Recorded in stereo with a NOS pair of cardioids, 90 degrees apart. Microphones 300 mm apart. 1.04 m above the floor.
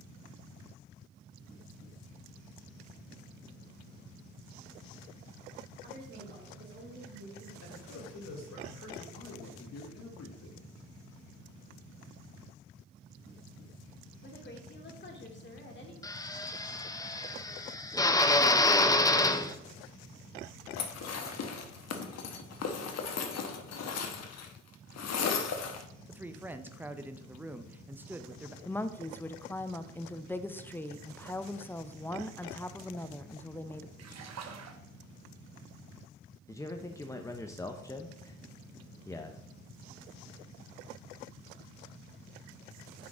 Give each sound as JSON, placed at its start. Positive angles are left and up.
{"t": 5.8, "sound": "a woman speaking", "azimuth_deg": -35, "distance_m": 4.0}
{"t": 7.6, "sound": "a man speaking", "azimuth_deg": 60, "distance_m": 3.0}
{"t": 9.1, "sound": "a man speaking", "azimuth_deg": 60, "distance_m": 1.6}
{"t": 14.2, "sound": "a woman speaking", "azimuth_deg": 40, "distance_m": 2.5}
{"t": 16.0, "sound": "a drill", "azimuth_deg": 10, "distance_m": 0.6}
{"t": 20.8, "sound": "dishes clattering", "azimuth_deg": 60, "distance_m": 1.0}
{"t": 26.1, "sound": "a woman speaking", "azimuth_deg": -5, "distance_m": 0.6}
{"t": 28.6, "sound": "a woman speaking", "azimuth_deg": 5, "distance_m": 0.5}
{"t": 34.0, "sound": "a splash", "azimuth_deg": -60, "distance_m": 1.0}
{"t": 36.5, "sound": "a man speaking", "azimuth_deg": 10, "distance_m": 0.6}